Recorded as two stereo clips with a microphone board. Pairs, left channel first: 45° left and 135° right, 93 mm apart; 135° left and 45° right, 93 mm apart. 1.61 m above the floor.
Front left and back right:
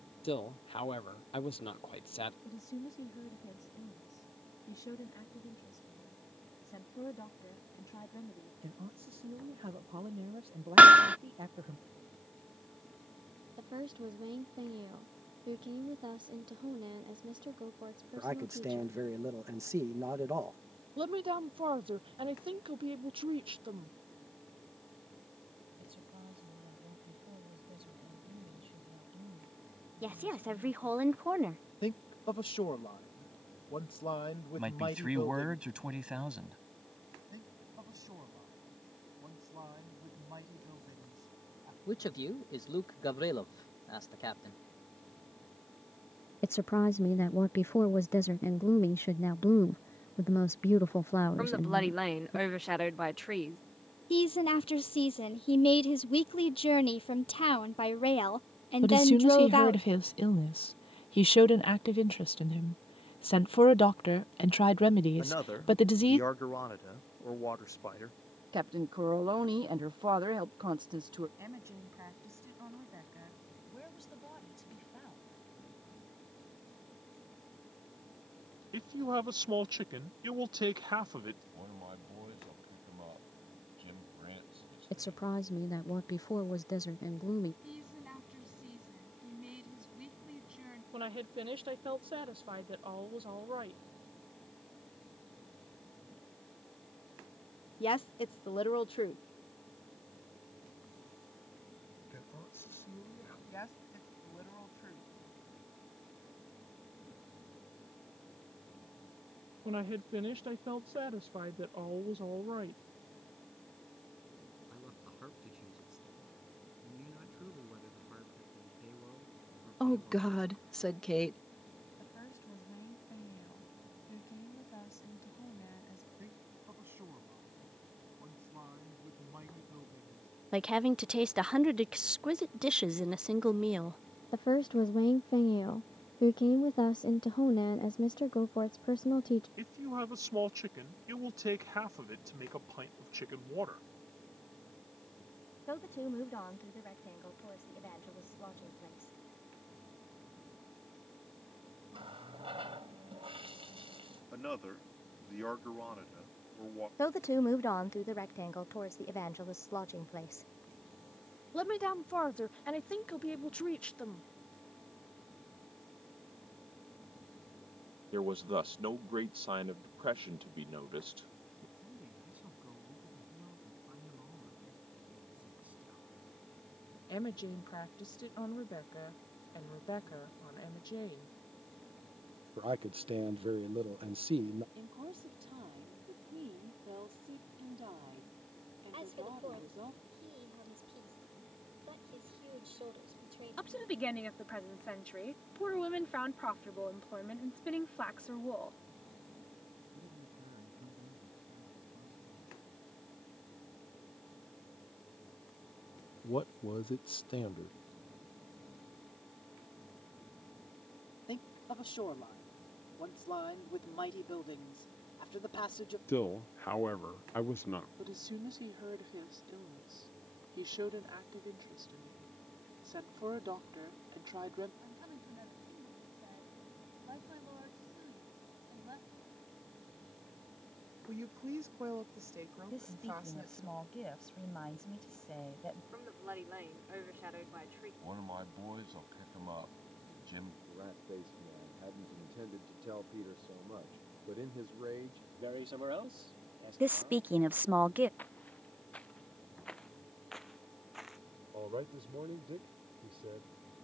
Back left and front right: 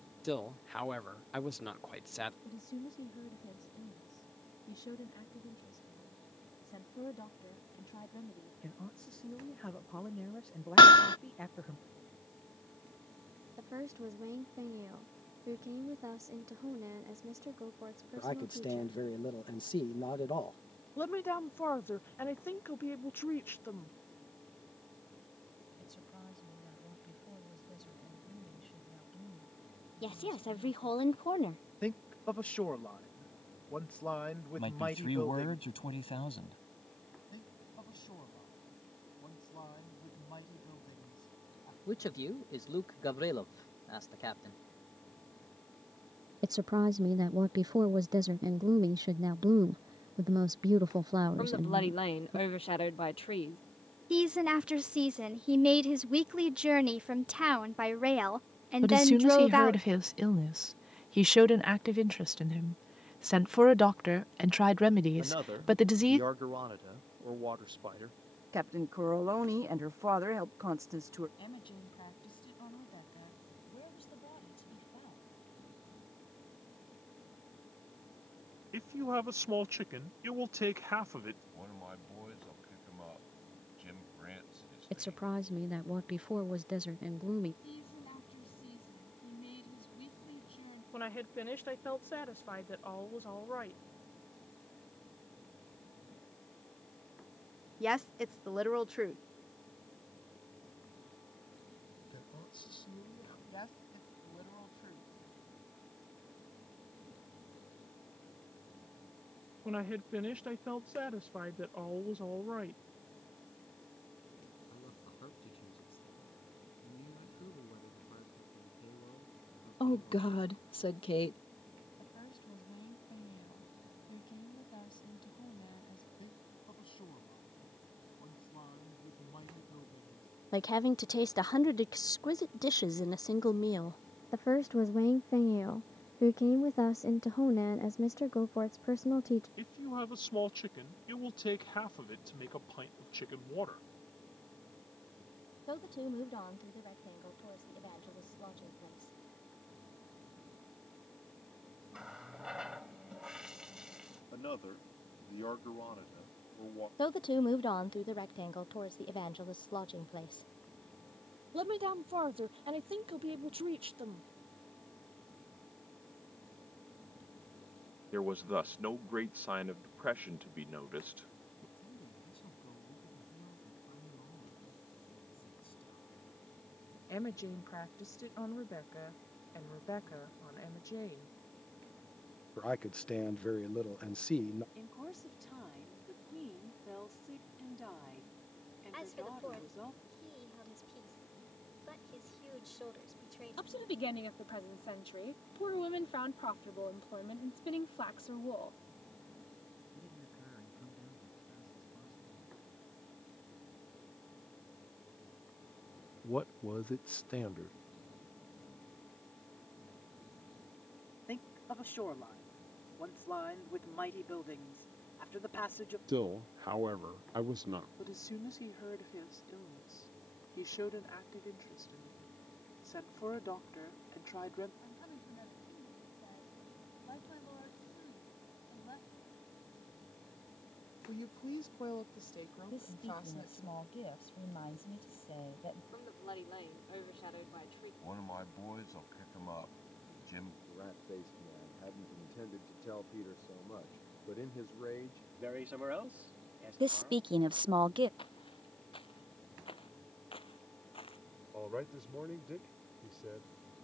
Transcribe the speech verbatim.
Still, however, I was not quite satisfied. But as soon as he heard of his illness, he showed an active interest in her, sent for a doctor, and tried remedy. And Aunt Cecilia have Apollinaris and black coffee after her. The first was Wang Fengyu, who came with us into Honan as Mister Goforth's personal I could stand teacher. Very little and see not at all. Let me down farther, and I think I'll be able to reach them. It surprised me that walking forward was busy and Venus should help me. Yes, yes, every hole and corner. Think of a shoreline, once lined with mighty might be three buildings. Words or twenty thousand. Think of a shoreline, once lined with mighty buildings. Which of you is Luke Gavrilov? Asked the captain. It surprised me that what before was desert and gloomy should now bloom with the most beautiful flowers. From the bloody lane, overshadowed by trees. Season after season, he made his weekly journey from town by rail, and but then drove out. But as soon as he heard of his illness, he showed an active interest in him, sent for a doctor, and tried remedies. Another, but the disease... the Argoronida, or water spider. Captain Coroloni and her father helped Constance to... Imogen practiced it on Rebecca. Where was the body to be found? If you have a small chicken, it will take half of it. One of my boys will pick them up. Jim Grant. It surprised me that what before was desert and gloomy. Season after season, he made his weekly journey. When I had finished, I felt satisfied that all was all right. Yes, it's the literal truth. That Aunt Cecilia? Yes, it's the literal truth. When I had finished, I felt satisfied that all was all right. I left the harp teachings instead. You knew not truly whether the harp had been Halo or... Oh, God, said Kate. The first was Wang Fengyu, who came with us into Honan as think of a shoreline, once lined with mighty buildings. Like having to taste a hundred exquisite dishes in a single meal. The first was Wang Fengyu, who came with us into Honan as Mister Goforth's personal teacher. If you have a small chicken, it will take half of it to make a pint of chicken water. So the two moved on through the rectangle towards the evangelist's lodging place. Another, the Argoronida, or what? So the two moved on through the rectangle towards the evangelist's lodging place. Let me down farther, and I think I'll be able to reach them. There was thus no great sign of depression to be noticed. Imogen practiced it on Rebecca, and Rebecca on Imogen. For I could stand very little and see. No In course of time, the king fell sick and died, and as for the poor, he held his peace, but his huge shoulders betrayed him. Up to the beginning of the present century, poor women found profitable employment in spinning flax or wool. What was its standard? Think of a shoreline, once lined with mighty buildings, after the passage of... Still, however, I was not. But as soon as he heard of his illness, he showed an active interest in him, sent for a doctor, and tried rem... I'm coming from another kingdom, he said. Like my lord soon, and left him. Will you please coil up the stake rope this and fasten it to small gifts reminds me to say that from the bloody lane, overshadowed by a tree. One of my boys will pick him up. Jim, the rat-faced man, hadn't intended to tell Peter so much, but in his rage, bury somewhere else. This speaking of small gift. All right this morning, Dick, he said.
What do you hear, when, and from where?
0.2 s a man speaking: 50° left
2.5 s a woman speaking: 95° left
8.6 s a man speaking: 145° right
10.8 s hammering: 155° left
13.6 s a woman speaking: 100° right
18.2 s a man speaking: 165° left
21.0 s a woman speaking: 155° right
25.8 s a woman speaking: 135° right
30.0 s a woman speaking: 155° left
31.8 s a man speaking: 60° left
34.6 s a man speaking: 145° left
37.3 s a man speaking: 175° left
41.9 s a man speaking: 90° left
46.4 s a woman speaking: 10° right
51.4 s a woman speaking: 135° left
54.1 s a woman speaking: 35° left
58.8 s a woman speaking: 40° left
65.2 s a man speaking: 10° right
68.5 s a woman speaking: 100° right
71.4 s a woman speaking: 165° left
73.7 s a woman speaking: 135° left
78.7 s a man speaking: 100° right
81.5 s a man speaking: 125° right
84.9 s a woman speaking: 30° left
87.6 s a woman speaking: 145° left
90.9 s a woman speaking: 155° right
97.8 s a woman speaking: 40° left
102.1 s a man speaking: 110° left
103.5 s a woman speaking: 105° left
109.7 s a woman speaking: 120° right
114.7 s a man speaking: 140° left
119.8 s a woman speaking: 130° left
122.0 s a woman speaking: 105° left
126.2 s a man speaking: 160° left
130.5 s a woman speaking: 150° left
134.3 s a woman speaking: 80° left
139.6 s a man speaking: 175° left
145.7 s a woman speaking: 110° left
151.9 s a running tap: 125° right
154.3 s a man speaking: 135° left
157.0 s a woman speaking: 105° left
161.5 s a woman speaking: 35° right
168.1 s a man speaking: 115° right
171.8 s a man speaking: 150° left
177.1 s a woman speaking: 85° left
182.6 s a man speaking: 145° right
184.8 s a woman speaking: 135° right
188.9 s a woman speaking: 135° right
193.6 s a woman speaking: 120° left
199.9 s a man speaking: 135° right
206.2 s a man speaking: 60° left
211.3 s a man speaking: 70° left
216.1 s a man speaking: 15° right
218.0 s a woman speaking: 175° right
224.8 s a woman speaking: straight behind
231.1 s a woman speaking: 165° left
232.7 s a woman speaking: 130° left
235.9 s a woman speaking: 160° left
238.0 s a man speaking: 170° right
240.7 s a man speaking: 170° right
245.3 s a man speaking: 115° right
246.8 s a woman speaking: 65° right
248.2 s footsteps: 115° left; by 251.2 s 140° left
251.5 s a man speaking: 130° right